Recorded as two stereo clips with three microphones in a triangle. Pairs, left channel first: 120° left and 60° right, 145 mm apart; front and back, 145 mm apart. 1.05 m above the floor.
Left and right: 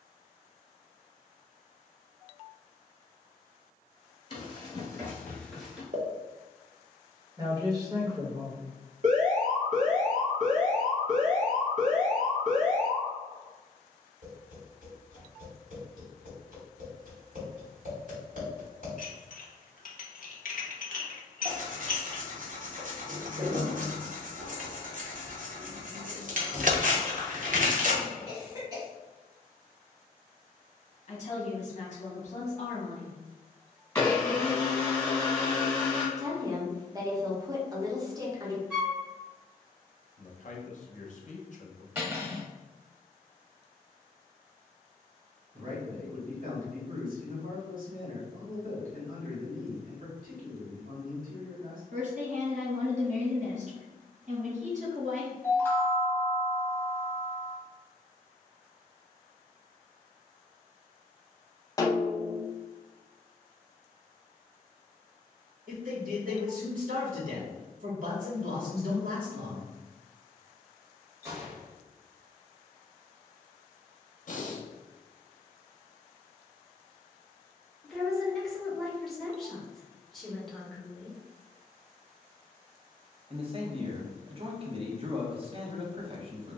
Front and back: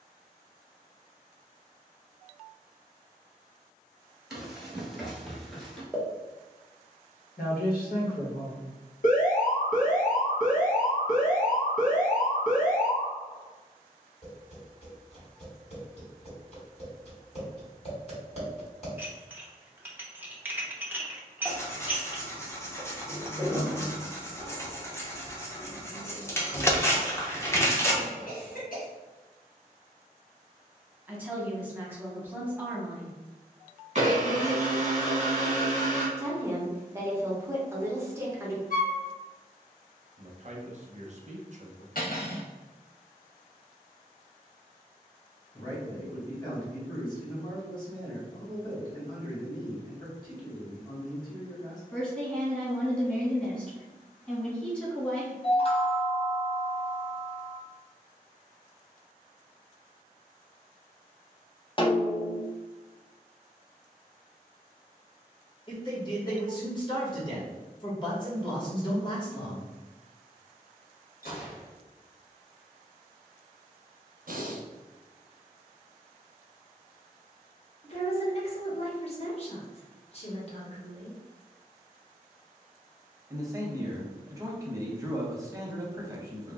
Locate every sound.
4.3 s running footsteps: 95° left, 1.2 m; by 5.8 s 50° right, 1.0 m
5.9 s a pop: 105° right, 0.5 m
7.4 s a man speaking: 5° left, 1.1 m
9.0 s an alarm: 25° right, 0.8 m
14.2 s tapping: 45° right, 1.4 m
19.0 s dishes clattering: 100° left, 0.5 m
21.4 s tearing paper: 70° right, 0.7 m
28.3 s a cough: 5° left, 1.4 m
31.1 s a woman speaking: 105° left, 0.9 m
34.0 s a blender: 170° right, 1.1 m
36.2 s a woman speaking: 115° right, 0.7 m
38.7 s a flute: 20° left, 1.1 m
40.2 s a man speaking: 145° left, 0.7 m
42.0 s cutlery clinking: 20° left, 1.0 m
45.5 s a man speaking: 60° right, 1.5 m
51.9 s a woman speaking: 85° right, 1.1 m
55.4 s a chime: 50° left, 0.6 m
61.8 s a snare drum: 55° left, 0.5 m
65.7 s a man speaking: 55° right, 1.2 m
71.2 s a gunshot: 10° left, 1.1 m
74.3 s breathing: 155° left, 0.6 m
77.8 s a woman speaking: 35° left, 1.0 m
83.3 s a man speaking: 115° right, 0.7 m